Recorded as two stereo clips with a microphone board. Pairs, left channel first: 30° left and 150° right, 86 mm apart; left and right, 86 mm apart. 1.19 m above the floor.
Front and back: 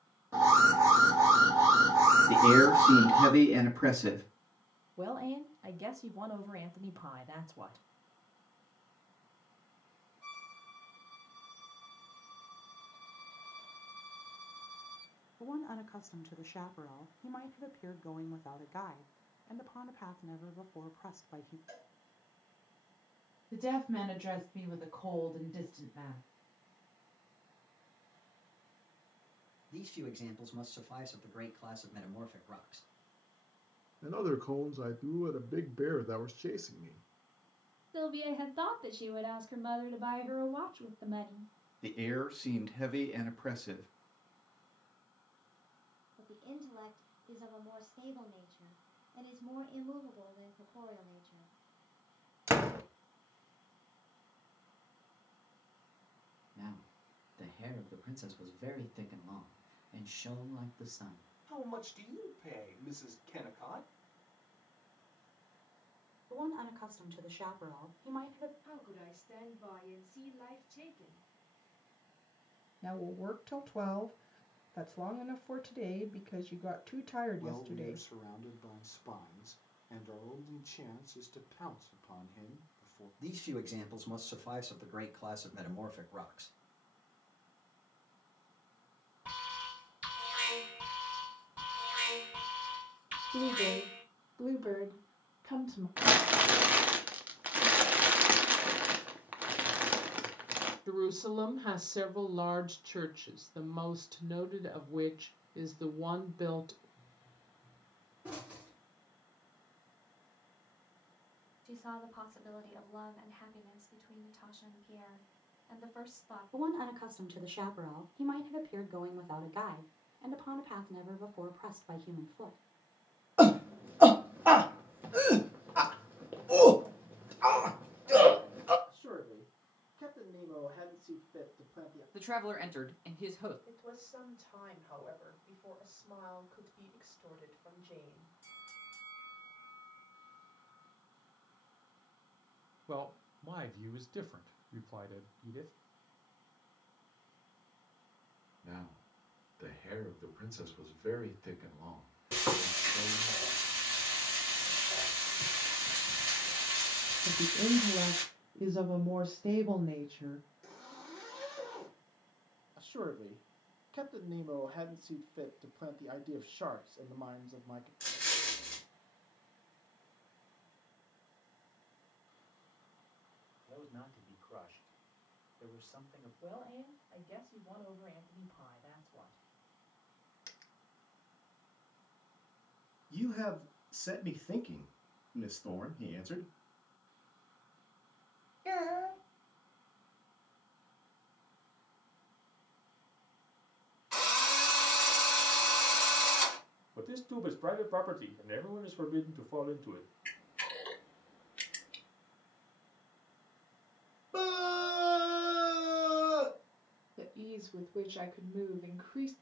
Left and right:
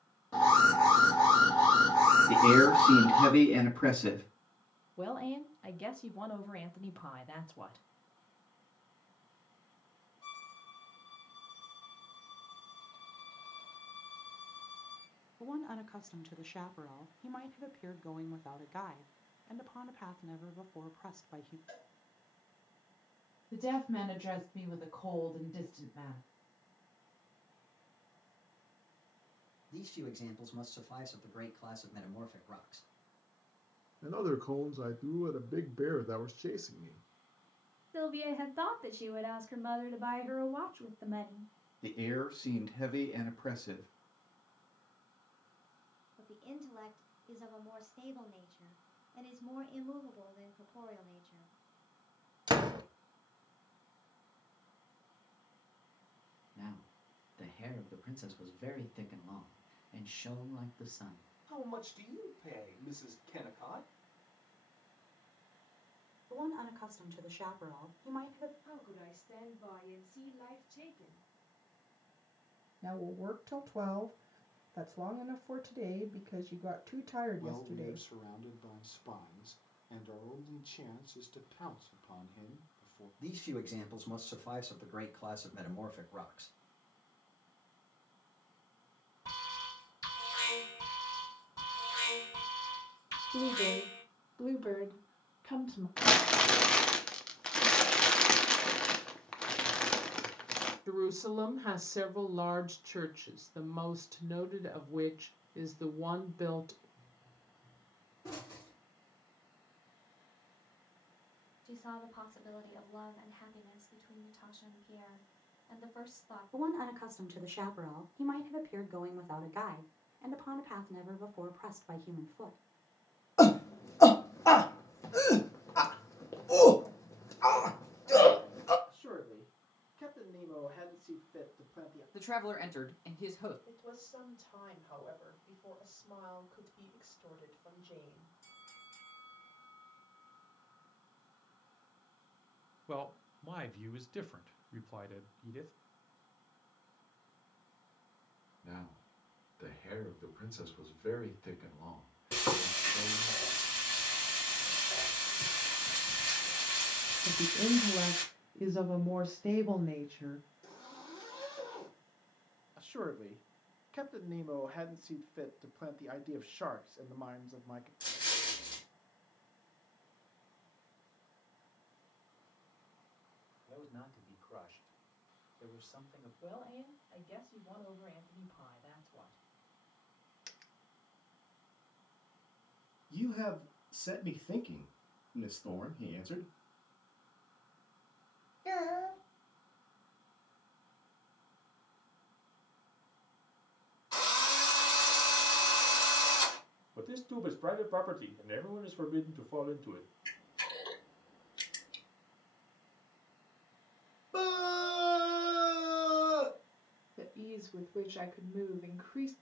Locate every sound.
0.3 s an alarm: 150° left, 3 m
2.3 s a man speaking: 160° left, 3 m
5.0 s a woman speaking: 165° left, 0.9 m
10.2 s a violin: 135° left, 3 m
15.4 s a woman speaking: 15° left, 0.5 m
21.7 s a cowbell: 160° left, 3.5 m
23.5 s a woman speaking: 140° left, 1.9 m
29.7 s a man speaking: 140° left, 2 m
34.0 s a man speaking: 120° right, 0.5 m
37.9 s a woman speaking: 145° right, 0.7 m
41.8 s a man speaking: 120° left, 1.3 m
46.2 s a woman speaking: 170° right, 1.1 m
52.5 s a door slam: 95° right, 0.7 m
56.5 s a man speaking: 165° left, 1.5 m
61.5 s a man speaking: 115° left, 2.5 m
66.3 s a woman speaking: 140° right, 1.4 m
68.6 s a woman speaking: 120° left, 3 m
72.8 s a woman speaking: 55° right, 0.6 m
77.4 s a man speaking: 85° left, 1.0 m
83.2 s a man speaking: 160° left, 1.9 m
89.2 s an alarm: 140° left, 4 m
93.3 s a woman speaking: 165° left, 1.9 m
96.0 s crumpling: 160° left, 0.6 m
100.9 s a woman speaking: 135° right, 0.8 m
107.0 s a pop: 140° left, 3.5 m
111.7 s a woman speaking: 125° left, 3 m
116.5 s a woman speaking: 145° right, 1.4 m
123.4 s a shout: 145° left, 0.6 m
128.9 s a man speaking: 175° left, 2 m
132.1 s a man speaking: 145° left, 1.4 m
133.7 s a woman speaking: 135° left, 4 m
138.4 s a bell: 145° left, 4 m
142.9 s a man speaking: 175° right, 0.6 m
148.6 s a man speaking: 155° left, 3.5 m
152.3 s frying: 150° left, 2.5 m
157.2 s a woman speaking: 165° right, 0.7 m
160.6 s a zipper: 115° left, 3 m
162.8 s a man speaking: 165° right, 0.7 m
168.0 s an explosion: 110° left, 2.5 m
173.7 s a man speaking: 150° left, 3 m
176.4 s a woman speaking: 150° left, 3.5 m
180.5 s a dropped coin: 5° right, 0.8 m
183.1 s a man speaking: 110° left, 2.5 m
188.7 s a child speaking: 140° left, 1.8 m
194.1 s a drill: 125° left, 2.5 m
197.0 s a man speaking: 120° right, 1.2 m
200.2 s a camera shutter: 100° left, 0.9 m
204.3 s a scream: 145° left, 3.5 m
207.2 s a woman speaking: 155° right, 1.3 m